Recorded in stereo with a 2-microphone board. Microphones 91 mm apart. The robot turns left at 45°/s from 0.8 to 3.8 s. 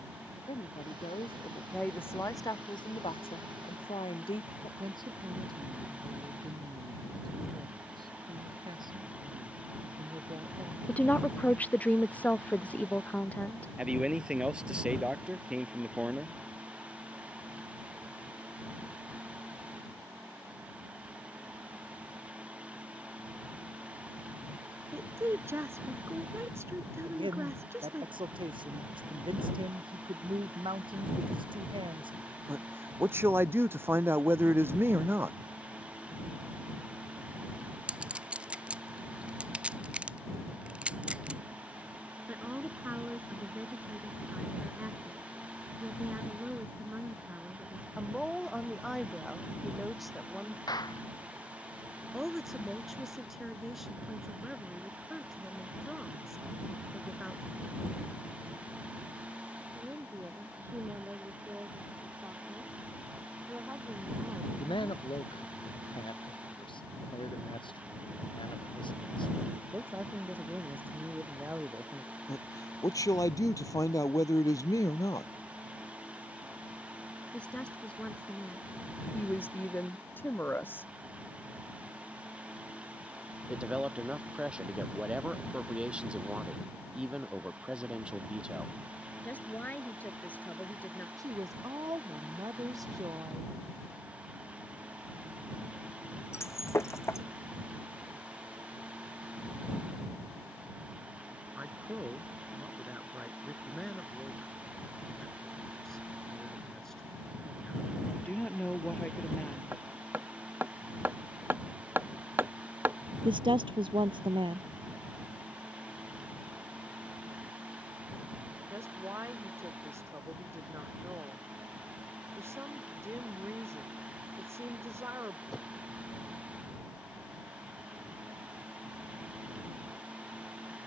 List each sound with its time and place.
0.4 s a woman speaking: 100° left; by 1.6 s 65° left
1.7 s a woman speaking: 170° left; by 4.7 s 75° left
4.8 s a woman speaking: 55° right (ahead or behind)
10.9 s a woman speaking: 15° left (ahead or behind)
13.8 s a man speaking: 10° right (ahead or behind)
24.9 s a woman speaking: 30° right (ahead or behind)
27.1 s a man speaking: 65° right (ahead or behind)
32.5 s a man speaking: 25° right (ahead or behind)
37.9 s a clink: 15° right (ahead or behind)
42.3 s a woman speaking: 20° right (ahead or behind)
48.0 s a woman speaking: centre (ahead or behind)
50.7 s a clap: 45° left (ahead or behind)
52.1 s a woman speaking: 5° right (ahead or behind)
59.8 s a woman speaking: 25° right (ahead or behind)
64.6 s a man speaking: 60° left (ahead or behind)
69.7 s a man speaking: 20° right (ahead or behind)
72.3 s a man speaking: 40° left (ahead or behind)
77.3 s a woman speaking: 15° left (ahead or behind)
79.1 s a woman speaking: 20° left (ahead or behind)
83.5 s a man speaking: 10° right (ahead or behind)
89.2 s a woman speaking: 20° left (ahead or behind)
91.2 s a woman speaking: 45° right (ahead or behind)
96.3 s breaking glass: 30° left (ahead or behind)
101.6 s a man speaking: 15° right (ahead or behind)
103.7 s a man speaking: 5° left (ahead or behind)
108.2 s a woman speaking: 15° left (ahead or behind)
109.7 s hammering: 20° right (ahead or behind)
113.2 s a woman speaking: 65° right (ahead or behind)
118.7 s a woman speaking: 30° right (ahead or behind)
125.5 s a whoosh: 5° left (ahead or behind)